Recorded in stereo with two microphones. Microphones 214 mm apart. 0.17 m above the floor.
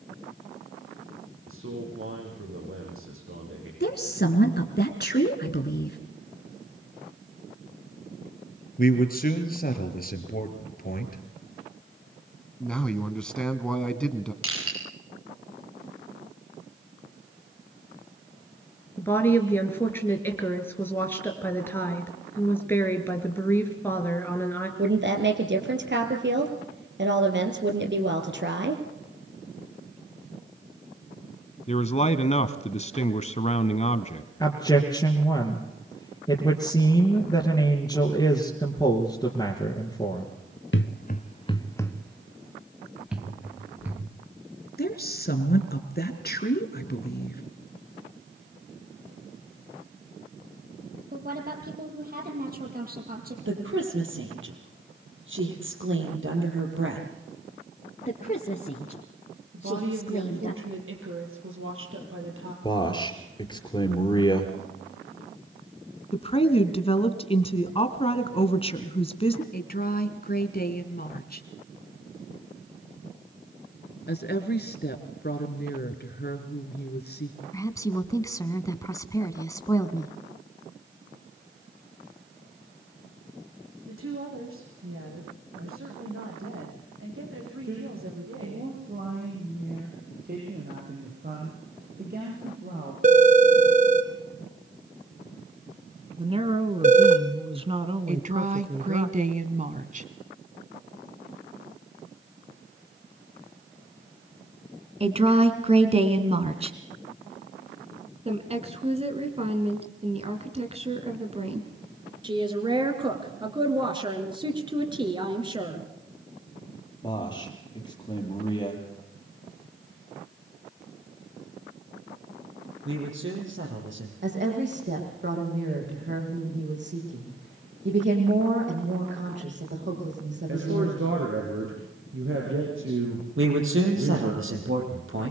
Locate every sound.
1.5 s a man speaking: 75° right (ahead or behind), 8.5 m
3.8 s a woman speaking: 50° left (ahead or behind), 1.9 m
8.8 s a man speaking: 45° left (ahead or behind), 3 m
12.6 s a man speaking: 5° left (ahead or behind), 1.2 m
14.4 s crushing: 85° right, 9 m
19.0 s a woman speaking: 10° left (ahead or behind), 3 m
24.8 s a woman speaking: 60° right (ahead or behind), 3.5 m
31.7 s a man speaking: 30° left (ahead or behind), 1.3 m
34.4 s a man speaking: 15° left (ahead or behind), 3 m
40.7 s footsteps: 65° left (ahead or behind), 1.0 m; by 44.0 s 10° right (ahead or behind), 4.5 m
44.8 s a woman speaking: 50° left (ahead or behind), 2.5 m
51.1 s a woman speaking: 45° right (ahead or behind), 5.5 m
53.5 s a woman speaking: 65° right (ahead or behind), 5 m
58.0 s a woman speaking: 35° left (ahead or behind), 2.5 m
59.5 s a woman speaking: 75° right (ahead or behind), 5.5 m
62.6 s a man speaking: 20° left (ahead or behind), 3.5 m
66.1 s a woman speaking: 25° left (ahead or behind), 1.9 m
69.5 s a woman speaking: 45° left (ahead or behind), 1.9 m
74.1 s a woman speaking: 50° left (ahead or behind), 2.5 m
77.5 s a woman speaking: 15° left (ahead or behind), 1.3 m
83.9 s a woman speaking: 80° right, 9 m
87.6 s a man speaking: 45° right (ahead or behind), 6 m
93.0 s a phone ringing: 35° right (ahead or behind), 1.4 m
96.2 s a man speaking: 25° right (ahead or behind), 1.5 m
98.1 s a woman speaking: 35° right (ahead or behind), 1.4 m
105.0 s a woman speaking: 30° right (ahead or behind), 2 m
108.2 s a woman speaking: 30° right (ahead or behind), 2.5 m
112.2 s a woman speaking: 20° right (ahead or behind), 3 m
117.0 s a man speaking: 20° left (ahead or behind), 5.5 m
122.8 s a man speaking: 65° right (ahead or behind), 6.5 m
124.2 s a woman speaking: 60° right (ahead or behind), 7.5 m
130.5 s a man speaking: 70° right (ahead or behind), 4.5 m
133.4 s a man speaking: 70° right (ahead or behind), 5 m